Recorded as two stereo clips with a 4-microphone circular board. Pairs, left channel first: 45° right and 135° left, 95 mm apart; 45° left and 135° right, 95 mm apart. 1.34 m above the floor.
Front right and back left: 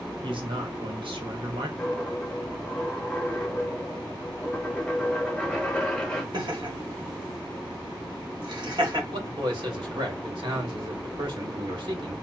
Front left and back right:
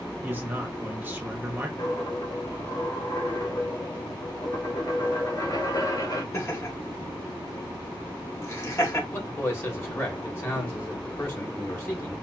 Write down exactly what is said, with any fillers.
He is not going to surrender Marco. What the boy says is correct. It sounds as if the person whom you are seeking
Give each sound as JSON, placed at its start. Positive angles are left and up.
{"t": 0.2, "sound": "a man speaking", "azimuth_deg": 155, "distance_m": 0.8}
{"t": 1.8, "sound": "a dropped coin", "azimuth_deg": 30, "distance_m": 1.0}
{"t": 6.3, "sound": "laughter", "azimuth_deg": 100, "distance_m": 1.4}
{"t": 9.1, "sound": "a man speaking", "azimuth_deg": 105, "distance_m": 1.3}